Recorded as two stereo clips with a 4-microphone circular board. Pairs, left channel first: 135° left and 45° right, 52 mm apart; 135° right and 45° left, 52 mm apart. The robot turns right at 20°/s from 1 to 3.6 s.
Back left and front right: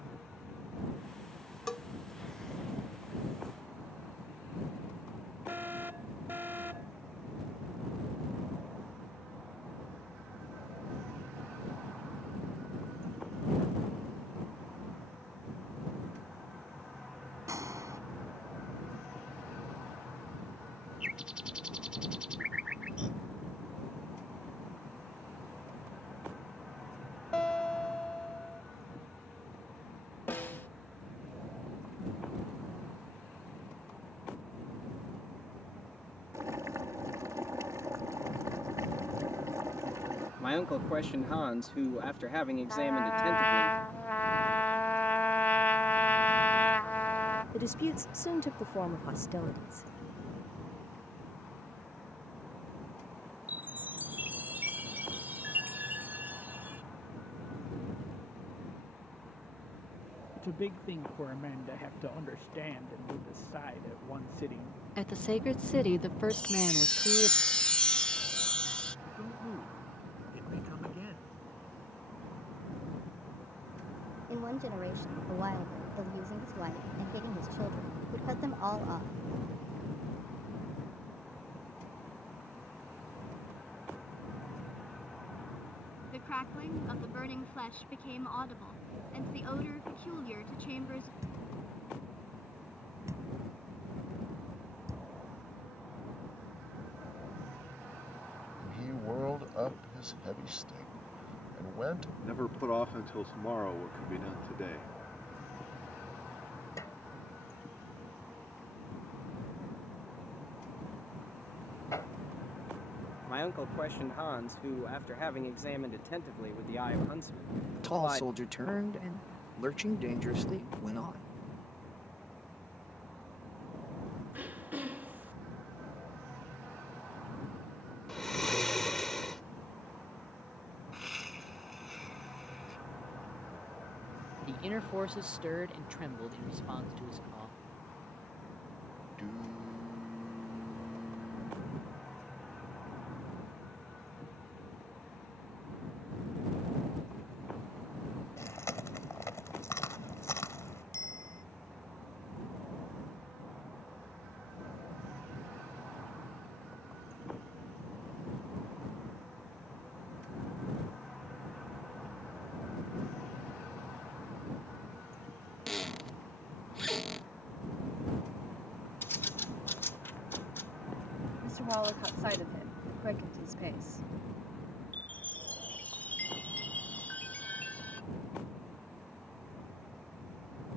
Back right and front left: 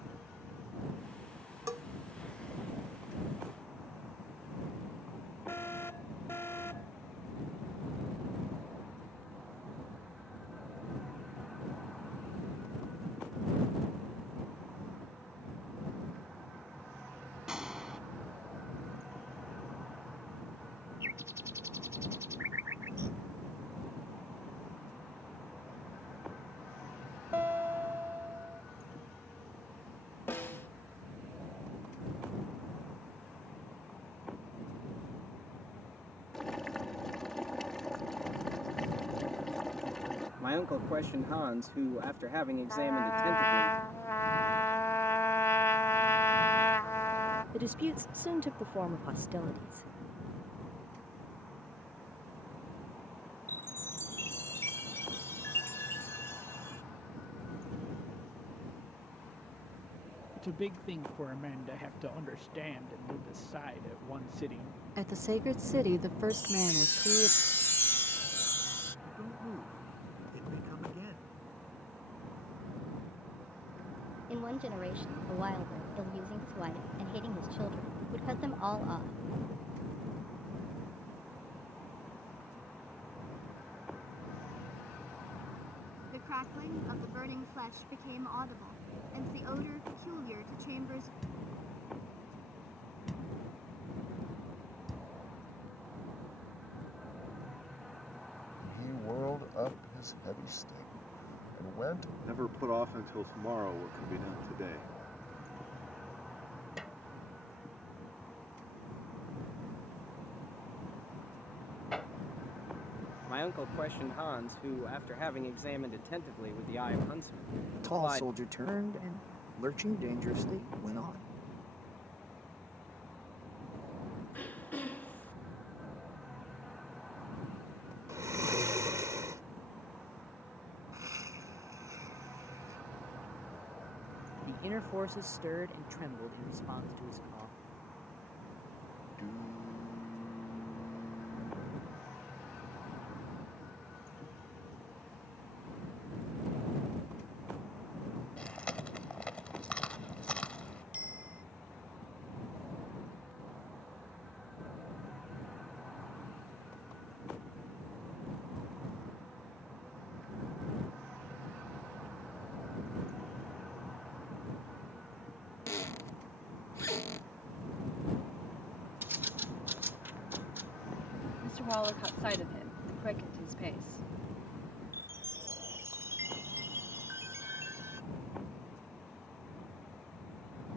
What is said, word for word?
My uncle questioned Hans, who, after having examined attentively... The disputes soon took the form of hostilities. It's a big thing for a man to have to understand and to decide at one sitting. At the sacred city, the first man was created. Don't move. It may come again. In one generation, a wilder, ill-using his wife and hating his children, would cut them all off. The crackling of the burning flesh became audible, and the odor peculiar to chambers. He whirled up his heavy stick and went. Never put off until tomorrow what could be done today. My uncle questioned Hans, who, after having examined attentively with the eye of a huntsman, the tall replied, soldier turned and, lurching dangerously, went on. The inner forces stirred and trembled in response to his call. Do. Mister Waller caught sight of him and quickened his pace.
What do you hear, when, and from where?
1.7 s a bell: 55° left; by 1.9 s 60° left
5.5 s an alarm: 95° right
17.5 s a gunshot: 30° right
21.0 s a bird: 30° left
27.3 s a guitar: 70° left
30.3 s a snare drum: 175° right
36.3 s boiling: 50° right
40.4 s a man speaking: 55° left
42.7 s a trumpet: 170° right
47.5 s a woman speaking: 100° left
53.5 s a chime: 100° right
60.4 s a man speaking: 130° left
65.0 s a woman speaking: 70° left
66.3 s a chime: 160° right
69.0 s a man speaking: 10° left
74.3 s a woman speaking: 20° right
86.1 s a woman speaking: 70° left
91.2 s a thud: 45° right
98.6 s a man speaking: 120° right
102.2 s a man speaking: 75° left
106.8 s a snare drum: 125° left
111.9 s hammering: 145° left
113.3 s a man speaking: straight behind
117.7 s a man speaking: 40° left
124.3 s throat clearing: 90° right
128.1 s snoring: 55° left
130.9 s laughter: 40° left
134.5 s a man speaking: 25° left
139.2 s singing: 120° right
148.4 s chewing: 160° left
150.9 s a bicycle bell: 110° left
165.7 s a squeak: 145° right
169.0 s a bird: 90° left
171.4 s a woman speaking: 70° right
174.9 s a chime: 75° left